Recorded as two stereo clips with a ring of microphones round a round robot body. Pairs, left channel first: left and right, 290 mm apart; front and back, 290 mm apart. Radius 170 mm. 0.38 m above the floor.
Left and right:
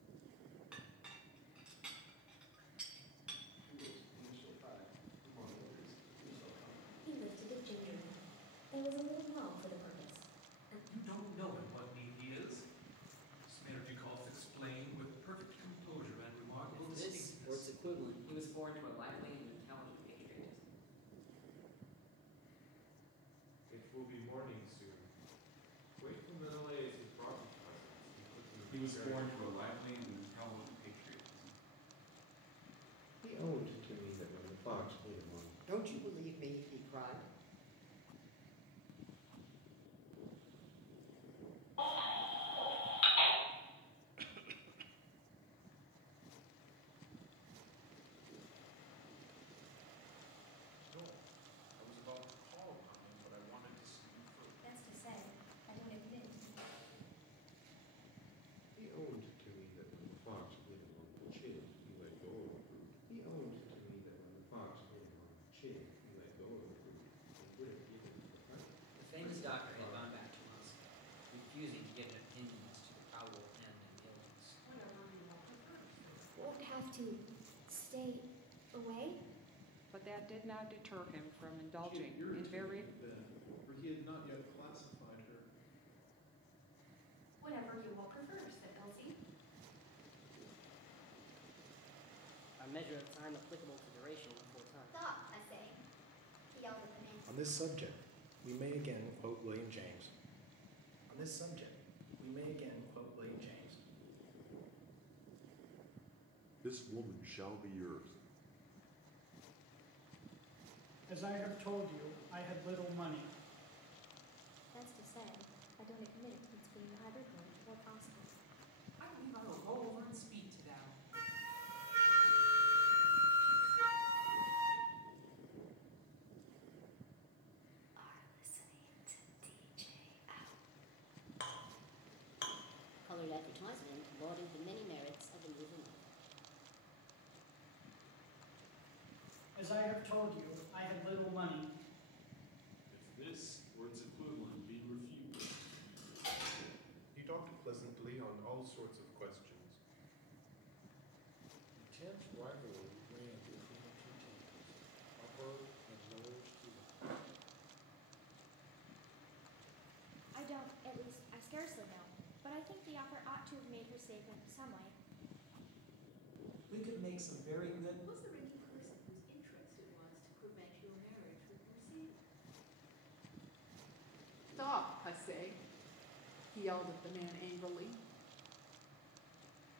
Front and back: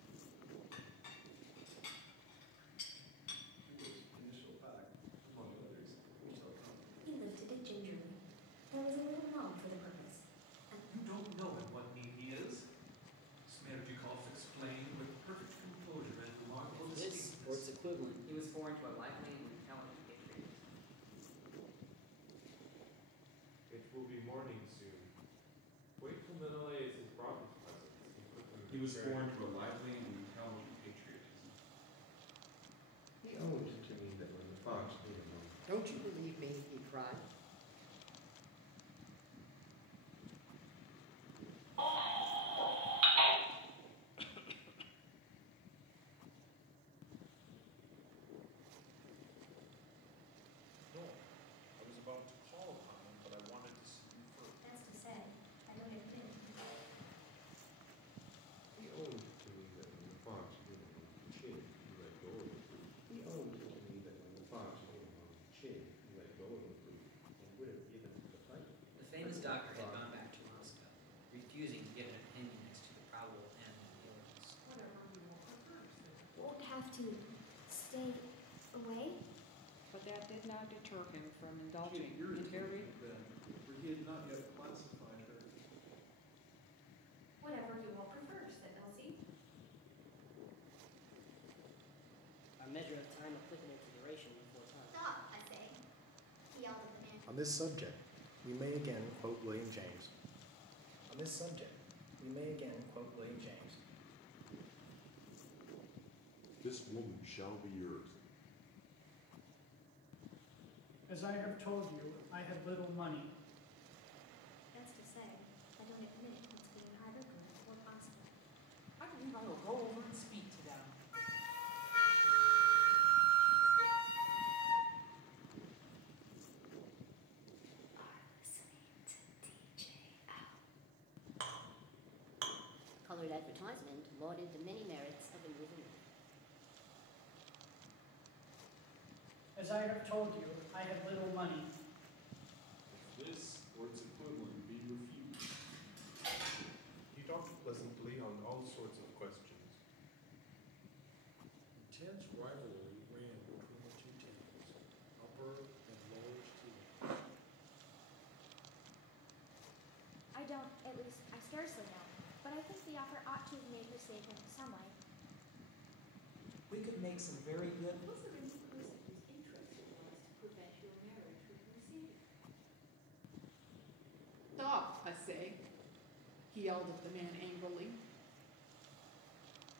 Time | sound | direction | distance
0.7 | a clink | 5° right | 2.5 m
3.7 | a man speaking | straight behind | 3 m
7.0 | a woman speaking | 155° left | 1.9 m
10.9 | a man speaking | 135° left | 2.5 m
16.7 | a man speaking | 130° right | 1.2 m
18.3 | a man speaking | 95° left | 1.6 m
23.7 | a man speaking | 95° left | 1.9 m
28.7 | a man speaking | 130° left | 3.5 m
33.2 | a man speaking | 25° left | 1.3 m
35.7 | a man speaking | 140° right | 1.2 m
41.8 | a baby crying | 140° left | 1.8 m
44.2 | a cough | 60° right | 0.9 m
50.9 | a man speaking | 125° right | 1.7 m
54.6 | a woman speaking | 30° left | 2.5 m
56.6 | a snare drum | 55° left | 2 m
58.8 | a man speaking | 60° left | 1.6 m
63.1 | a man speaking | 90° left | 1.3 m
69.0 | a man speaking | 150° right | 2 m
74.6 | a woman speaking | 120° left | 3 m
76.4 | a woman speaking | 35° right | 1.3 m
79.9 | a woman speaking | 10° right | 0.9 m
81.8 | a man speaking | 105° left | 1.4 m
87.4 | a woman speaking | 115° left | 3 m
92.6 | a man speaking | 15° left | 0.8 m
94.9 | a woman speaking | 175° left | 2 m
97.3 | a man speaking | 115° right | 0.9 m
101.1 | a man speaking | 110° right | 1.6 m
106.6 | a man speaking | 15° right | 0.8 m
111.1 | a man speaking | 5° right | 3 m
114.7 | a woman speaking | 15° left | 1.4 m
119.0 | a woman speaking | 70° right | 2 m
121.1 | a flute | 10° right | 1.3 m
128.0 | whispering | 45° right | 0.9 m
131.4 | a clink | 140° left | 1.0 m
133.0 | a woman speaking | 105° left | 0.8 m
139.6 | a man speaking | 95° left | 4 m
142.9 | a man speaking | 110° left | 1.3 m
145.3 | a dropped coin | 125° left | 2 m
147.2 | a man speaking | 45° right | 2 m
151.8 | a man speaking | 170° right | 1.1 m
157.0 | a thud | 145° right | 0.7 m
160.3 | a woman speaking | 55° right | 0.8 m
166.7 | a woman speaking | 60° right | 3 m
168.1 | a woman speaking | 120° left | 1.8 m
174.6 | a woman speaking | 160° left | 1.0 m